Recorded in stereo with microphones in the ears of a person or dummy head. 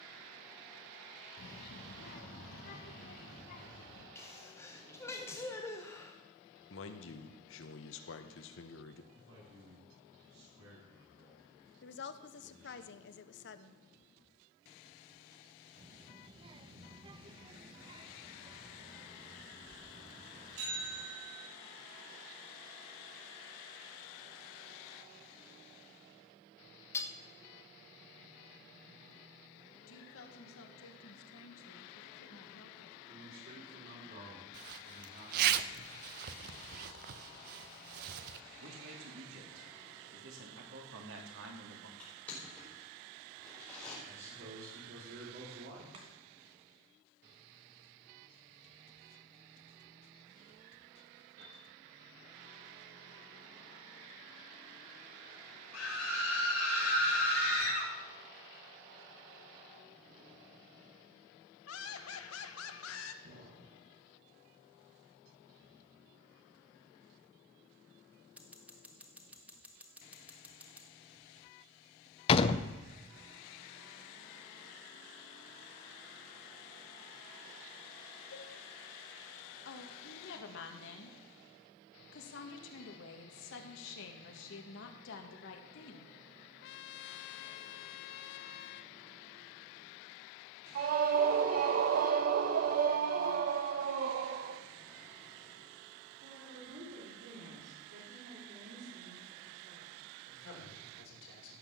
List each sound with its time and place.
1.4 s a child speaking: 65° left (ahead or behind), 1.2 m; by 4.0 s 50° left (ahead or behind), 2.5 m
4.2 s a sneeze: 20° left (ahead or behind), 1.2 m
6.7 s a man speaking: 70° left (ahead or behind), 1.2 m
9.1 s a man speaking: 80° right, 8.5 m
11.8 s a woman speaking: 55° left (ahead or behind), 0.9 m
15.8 s a child speaking: 30° right (ahead or behind), 0.9 m
20.6 s a bell: 80° right, 7 m
26.9 s hammering: 15° left (ahead or behind), 1.0 m
29.9 s a woman speaking: 75° left (ahead or behind), 1.6 m
33.1 s a man speaking: 55° right (ahead or behind), 5 m
34.5 s a zipper: 55° right (ahead or behind), 0.6 m
38.6 s a man speaking: 75° right (ahead or behind), 2.5 m
42.0 s crushing: 10° left (ahead or behind), 4.5 m
44.0 s a man speaking: 55° right (ahead or behind), 4 m
45.9 s chopping: 30° right (ahead or behind), 1.7 m
51.4 s a piano: 85° right, 9 m
55.7 s a scream: 85° left, 5 m
61.7 s laughter: 75° left (ahead or behind), 1.1 m
63.2 s an explosion: 50° right (ahead or behind), 7 m
68.4 s scissors: 10° right (ahead or behind), 1.4 m
72.3 s a door slam: 30° left (ahead or behind), 0.6 m
78.3 s a cowbell: 75° left (ahead or behind), 2.5 m
79.7 s a woman speaking: 70° left (ahead or behind), 1.8 m
86.6 s a trumpet: 60° left (ahead or behind), 0.5 m
90.8 s a scream: 50° right (ahead or behind), 0.9 m
96.2 s a woman speaking: 70° right (ahead or behind), 4.5 m
100.3 s a man speaking: 70° left (ahead or behind), 4 m